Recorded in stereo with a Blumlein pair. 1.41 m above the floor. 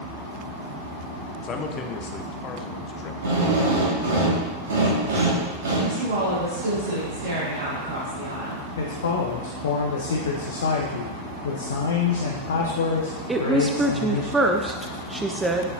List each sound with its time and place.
1.4 s a man speaking: 30° left, 1.0 m
3.2 s a drill: 65° right, 2 m
5.8 s a woman speaking: 60° right, 2 m
8.8 s a man speaking: 60° left, 0.8 m
13.3 s a woman speaking: 10° right, 0.5 m